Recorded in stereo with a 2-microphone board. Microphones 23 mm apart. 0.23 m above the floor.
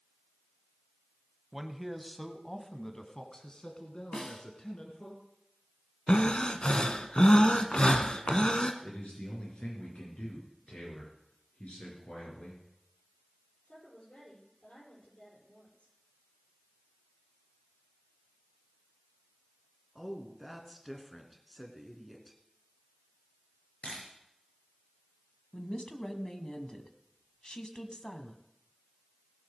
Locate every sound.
1.5 s a man speaking: 15° right (ahead or behind), 1.0 m; by 5.1 s 40° left (ahead or behind), 2.5 m
4.1 s a snare drum: 30° left (ahead or behind), 1.4 m
6.1 s breathing: 45° left (ahead or behind), 1.0 m
8.8 s a man speaking: 65° left (ahead or behind), 4.5 m
13.7 s a woman speaking: 65° left (ahead or behind), 7 m
19.9 s a woman speaking: 5° right (ahead or behind), 2 m
23.8 s a camera shutter: 60° left (ahead or behind), 3.5 m
25.5 s a woman speaking: 40° left (ahead or behind), 1.4 m